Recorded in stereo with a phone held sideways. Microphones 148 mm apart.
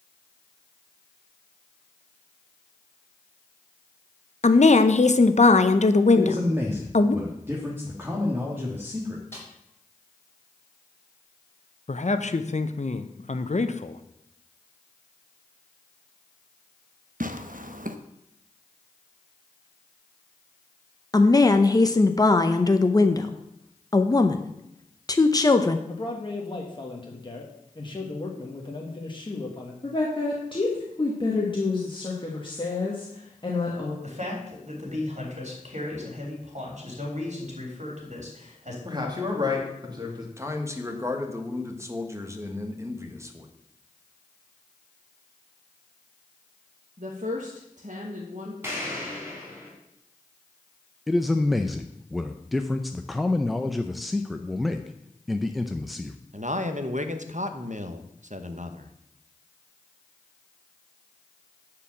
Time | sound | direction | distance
4.4 | a woman speaking | 55° left (ahead or behind) | 0.7 m
6.2 | a man speaking | 15° right (ahead or behind) | 1.5 m
9.3 | a snare drum | 20° left (ahead or behind) | 6.5 m
11.9 | a man speaking | 55° left (ahead or behind) | 0.7 m
17.2 | tearing paper | 75° right (ahead or behind) | 0.8 m
21.1 | a woman speaking | 25° left (ahead or behind) | 0.7 m
25.9 | a man speaking | 35° left (ahead or behind) | 1.4 m
29.8 | a woman speaking | 35° left (ahead or behind) | 1.6 m
34.0 | a man speaking | 55° right (ahead or behind) | 3.5 m
38.9 | a man speaking | 30° right (ahead or behind) | 2.5 m
40.4 | a man speaking | 20° right (ahead or behind) | 1.4 m
47.0 | a woman speaking | 55° right (ahead or behind) | 1.5 m
48.6 | an explosion | 15° right (ahead or behind) | 4.5 m
51.1 | a man speaking | centre (ahead or behind) | 0.5 m
56.3 | a man speaking | 60° right (ahead or behind) | 0.9 m